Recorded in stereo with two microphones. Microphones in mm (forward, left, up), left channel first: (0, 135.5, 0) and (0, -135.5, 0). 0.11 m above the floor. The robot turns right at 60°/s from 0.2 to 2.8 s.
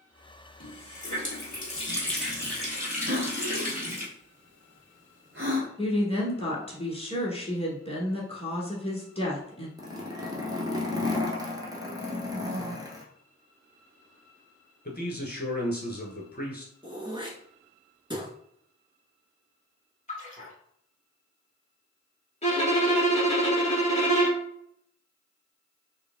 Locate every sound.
0.6 s a running tap: 85° left, 1.7 m; by 4.1 s 145° right, 1.7 m
3.1 s a gasp: 45° right (ahead or behind), 1.5 m
5.8 s a woman speaking: 20° left (ahead or behind), 1.5 m
9.8 s a zipper: 15° right (ahead or behind), 1.1 m
14.8 s a man speaking: 35° left (ahead or behind), 1.3 m
16.8 s throat clearing: 15° right (ahead or behind), 1.1 m
20.1 s a splash: 30° left (ahead or behind), 2 m
22.4 s a violin: 25° left (ahead or behind), 1.5 m